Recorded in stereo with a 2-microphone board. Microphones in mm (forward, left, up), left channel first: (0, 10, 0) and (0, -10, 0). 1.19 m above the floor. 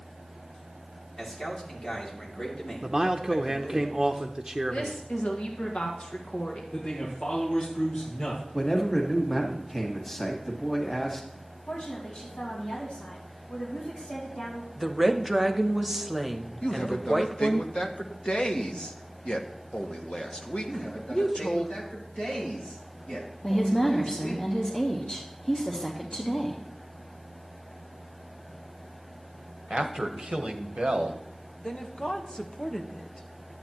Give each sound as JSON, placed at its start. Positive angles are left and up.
{"t": 1.2, "sound": "a man speaking", "side_deg": 30, "distance_m": 3.0}
{"t": 2.8, "sound": "a man speaking", "side_deg": -15, "distance_m": 0.6}
{"t": 4.7, "sound": "a woman speaking", "side_deg": 55, "distance_m": 1.6}
{"t": 6.7, "sound": "a man speaking", "side_deg": 50, "distance_m": 1.6}
{"t": 8.5, "sound": "a man speaking", "side_deg": 20, "distance_m": 1.6}
{"t": 11.7, "sound": "a woman speaking", "side_deg": 75, "distance_m": 2.5}
{"t": 14.8, "sound": "a woman speaking", "side_deg": -15, "distance_m": 0.8}
{"t": 16.6, "sound": "a man speaking", "side_deg": 55, "distance_m": 1.1}
{"t": 20.7, "sound": "a man speaking", "side_deg": 45, "distance_m": 6.0}
{"t": 23.4, "sound": "a woman speaking", "side_deg": 45, "distance_m": 1.0}
{"t": 29.7, "sound": "a man speaking", "side_deg": -65, "distance_m": 1.0}
{"t": 31.6, "sound": "a woman speaking", "side_deg": 45, "distance_m": 0.9}